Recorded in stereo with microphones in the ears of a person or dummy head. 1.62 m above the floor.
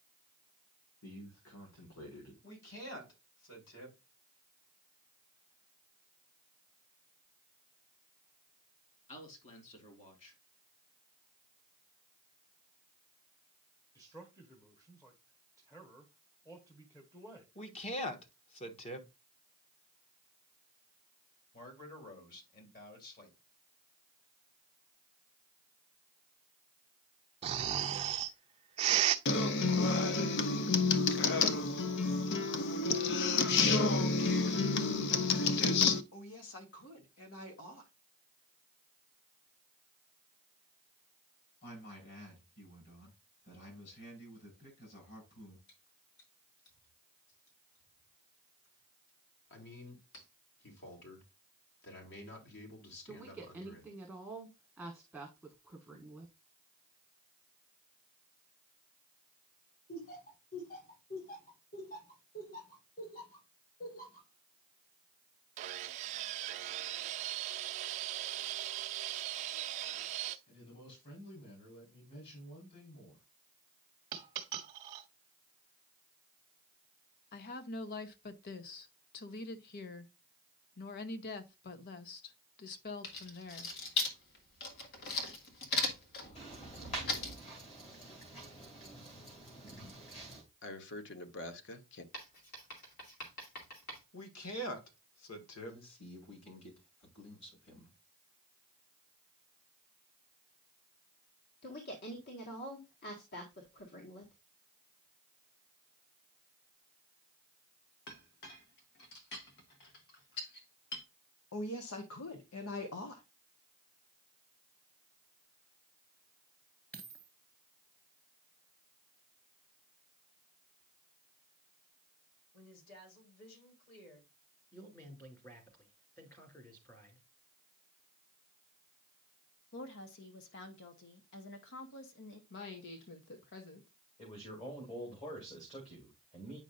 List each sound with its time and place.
1.0 s a man speaking: 75° left (ahead or behind), 2 m
2.4 s a man speaking: 75° left (ahead or behind), 6.5 m
9.1 s a man speaking: 35° left (ahead or behind), 2 m
13.9 s a man speaking: 15° left (ahead or behind), 1.2 m
17.6 s a man speaking: 35° left (ahead or behind), 1.2 m
21.5 s a man speaking: 50° left (ahead or behind), 2.5 m
27.4 s snoring: 30° right (ahead or behind), 0.5 m
29.2 s a guitar: 65° left (ahead or behind), 0.8 m
36.1 s a woman speaking: 70° left (ahead or behind), 2 m
41.6 s a man speaking: 60° left (ahead or behind), 7 m
45.7 s chewing: 70° left (ahead or behind), 4.5 m
49.5 s a man speaking: 65° left (ahead or behind), 2.5 m
53.1 s a woman speaking: centre (ahead or behind), 1.2 m
59.9 s laughter: 45° left (ahead or behind), 5.5 m
65.6 s sawing: 40° right (ahead or behind), 0.7 m
70.5 s a man speaking: 60° left (ahead or behind), 4.5 m
74.1 s a dropped coin: 15° right (ahead or behind), 1.3 m
77.3 s a woman speaking: 55° left (ahead or behind), 0.9 m
83.0 s keys jangling: 60° left (ahead or behind), 1.6 m
86.3 s ticking: 35° left (ahead or behind), 2.5 m
90.6 s a man speaking: 65° left (ahead or behind), 1.2 m
92.1 s writing: 60° left (ahead or behind), 2.5 m
94.1 s a man speaking: 85° left, 1.7 m
95.7 s a man speaking: 85° left, 5 m
101.6 s a woman speaking: 55° left (ahead or behind), 1.6 m
108.1 s a clink: 55° left (ahead or behind), 1.1 m
111.5 s a woman speaking: 75° left (ahead or behind), 1.1 m
116.9 s a dropped coin: 10° left (ahead or behind), 1.8 m
122.5 s a woman speaking: 85° left, 4.5 m
124.7 s a man speaking: 20° left (ahead or behind), 2.5 m
129.7 s a woman speaking: 60° left (ahead or behind), 1.0 m
132.5 s a woman speaking: 60° left (ahead or behind), 1.0 m
134.2 s a man speaking: 35° left (ahead or behind), 2.5 m